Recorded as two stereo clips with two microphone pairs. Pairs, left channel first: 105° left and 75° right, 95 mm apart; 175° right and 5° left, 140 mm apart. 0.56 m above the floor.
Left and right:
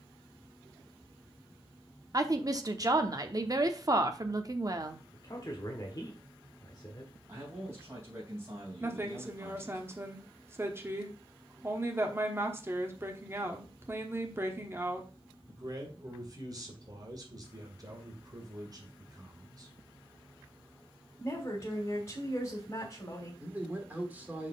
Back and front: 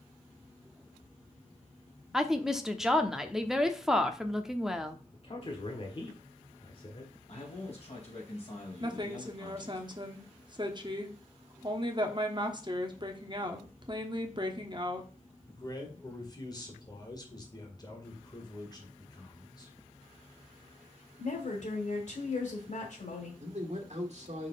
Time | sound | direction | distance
2.1 | a woman speaking | 80° right | 0.8 m
5.1 | a man speaking | 150° left | 1.2 m
7.3 | a man speaking | 135° right | 3 m
8.8 | a woman speaking | 25° right | 1.1 m
15.5 | a man speaking | 115° right | 2.0 m
21.2 | a woman speaking | 165° left | 2.5 m
23.4 | a man speaking | 5° right | 1.9 m